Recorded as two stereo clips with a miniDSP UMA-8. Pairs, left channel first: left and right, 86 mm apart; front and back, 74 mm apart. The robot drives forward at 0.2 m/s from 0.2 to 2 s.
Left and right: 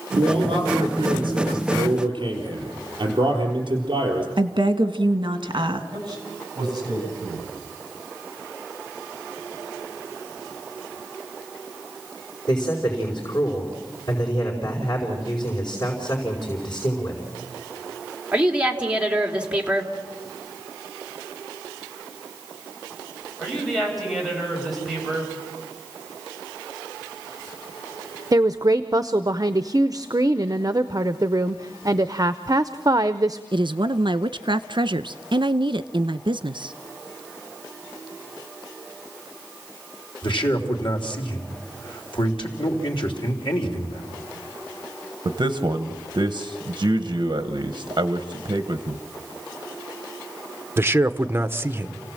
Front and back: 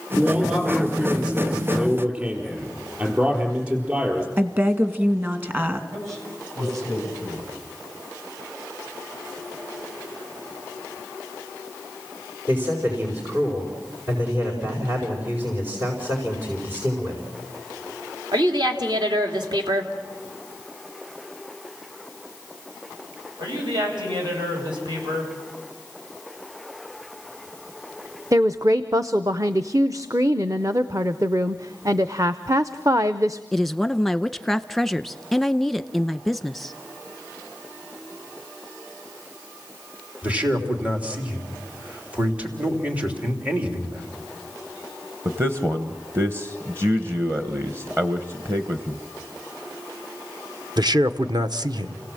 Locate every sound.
0.2 s a man speaking: 110° right, 4 m; by 4.3 s 115° right, 4 m
4.4 s a woman speaking: 115° right, 1.8 m
5.9 s a man speaking: 130° right, 8.5 m
12.5 s a man speaking: 125° left, 5 m
18.3 s a woman speaking: 165° right, 3 m
23.4 s a woman speaking: straight behind, 10 m
28.3 s a woman speaking: 135° right, 0.6 m
33.5 s a woman speaking: 85° right, 0.7 m
40.2 s a man speaking: 110° left, 3.5 m
45.2 s a man speaking: 125° right, 1.2 m
50.8 s a man speaking: 155° right, 0.9 m